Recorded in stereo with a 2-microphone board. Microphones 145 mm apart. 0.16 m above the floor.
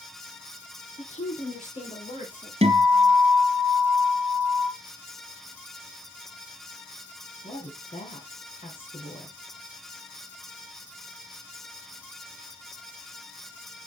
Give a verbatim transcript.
I can't understand the words. What is that? Asked the boy.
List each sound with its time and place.
1.0 s a woman speaking: 55° left (ahead or behind), 2.5 m; by 2.5 s 60° left (ahead or behind), 3.5 m
2.6 s a guitar: 50° right (ahead or behind), 1.9 m
7.4 s a woman speaking: 60° left (ahead or behind), 3 m